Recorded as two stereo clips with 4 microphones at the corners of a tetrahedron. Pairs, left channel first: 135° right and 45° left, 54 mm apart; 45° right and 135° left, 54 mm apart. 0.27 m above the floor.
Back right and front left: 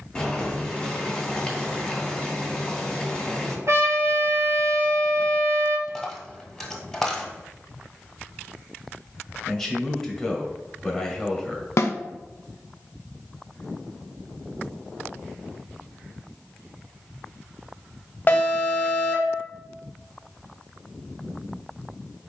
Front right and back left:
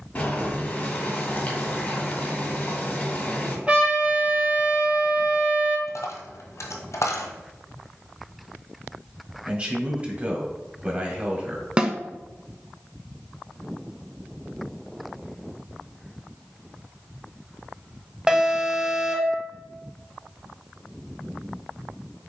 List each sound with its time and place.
0.1 s boiling: 70° right, 1.5 m
3.7 s a trumpet: 70° left, 1.4 m
5.9 s a dropped coin: 50° right, 1.2 m
9.4 s a man speaking: 155° left, 1.0 m
11.8 s a snare drum: 155° right, 0.6 m
18.3 s an alarm: 160° right, 0.9 m